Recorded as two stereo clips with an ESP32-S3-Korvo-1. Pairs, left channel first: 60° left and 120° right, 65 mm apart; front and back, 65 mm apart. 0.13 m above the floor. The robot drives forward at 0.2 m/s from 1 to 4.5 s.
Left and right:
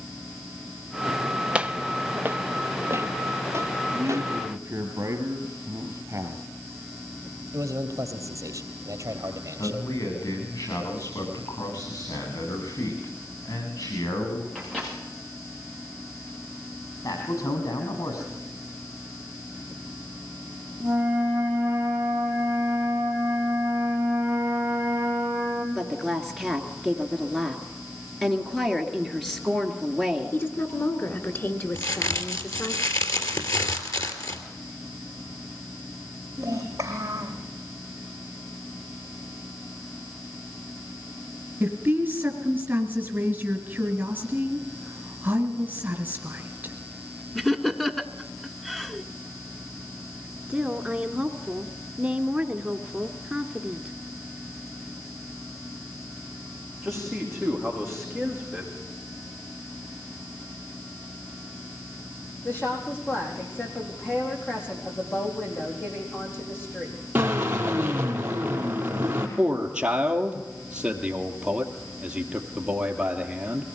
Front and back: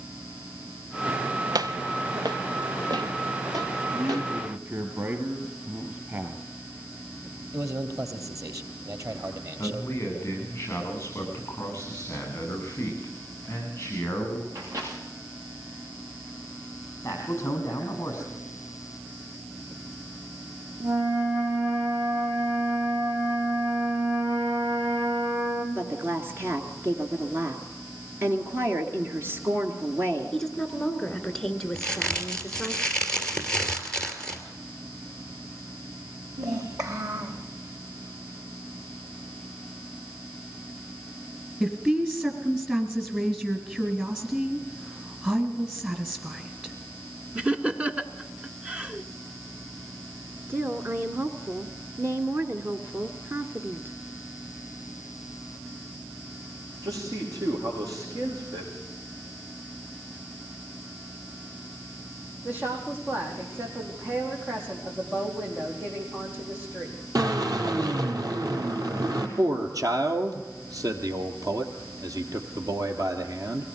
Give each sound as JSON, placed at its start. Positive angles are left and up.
{"t": 1.6, "sound": "footsteps", "azimuth_deg": 165, "distance_m": 0.9}
{"t": 3.9, "sound": "a man speaking", "azimuth_deg": -135, "distance_m": 2.5}
{"t": 7.5, "sound": "a man speaking", "azimuth_deg": -150, "distance_m": 3.0}
{"t": 9.6, "sound": "a man speaking", "azimuth_deg": 55, "distance_m": 9.5}
{"t": 14.6, "sound": "a microwave", "azimuth_deg": 135, "distance_m": 8.5}
{"t": 17.0, "sound": "a man speaking", "azimuth_deg": 50, "distance_m": 6.0}
{"t": 20.8, "sound": "a flute", "azimuth_deg": 170, "distance_m": 5.5}
{"t": 25.8, "sound": "a woman speaking", "azimuth_deg": 145, "distance_m": 2.5}
{"t": 30.3, "sound": "a woman speaking", "azimuth_deg": 75, "distance_m": 1.7}
{"t": 31.7, "sound": "a crack", "azimuth_deg": 70, "distance_m": 2.5}
{"t": 36.4, "sound": "a child speaking", "azimuth_deg": -165, "distance_m": 4.0}
{"t": 41.6, "sound": "a woman speaking", "azimuth_deg": -130, "distance_m": 1.7}
{"t": 47.4, "sound": "laughter", "azimuth_deg": 140, "distance_m": 1.2}
{"t": 50.5, "sound": "a woman speaking", "azimuth_deg": 175, "distance_m": 1.4}
{"t": 56.8, "sound": "a man speaking", "azimuth_deg": 145, "distance_m": 7.5}
{"t": 62.4, "sound": "a woman speaking", "azimuth_deg": 120, "distance_m": 5.5}
{"t": 67.2, "sound": "a drill", "azimuth_deg": 180, "distance_m": 4.0}
{"t": 69.4, "sound": "a man speaking", "azimuth_deg": 165, "distance_m": 2.5}